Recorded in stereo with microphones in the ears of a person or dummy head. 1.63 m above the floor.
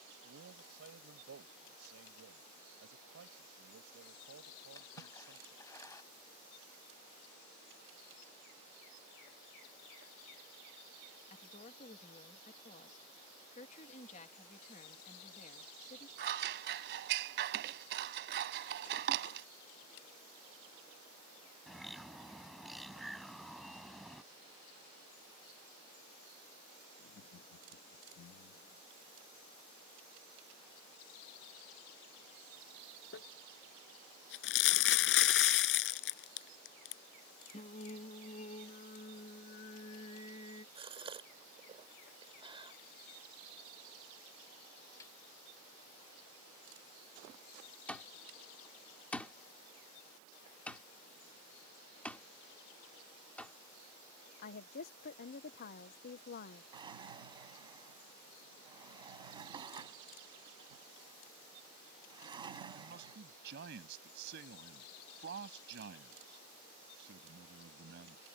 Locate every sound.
0.2 s a man speaking: 80° right
4.8 s a splash: 20° left (ahead or behind)
11.3 s a woman speaking: 45° left (ahead or behind)
16.2 s scissors: 55° right (ahead or behind)
21.7 s a bird: centre (ahead or behind)
27.0 s laughter: 85° left
33.1 s crumpling: 70° left (ahead or behind)
37.5 s singing: 40° left (ahead or behind)
40.8 s a gasp: 25° right (ahead or behind)
45.0 s a snare drum: 20° left (ahead or behind)
47.9 s an alarm clock: 5° left (ahead or behind)
54.4 s a woman speaking: 50° left (ahead or behind)
56.7 s a drawer: 25° right (ahead or behind)
62.7 s a man speaking: 60° right (ahead or behind)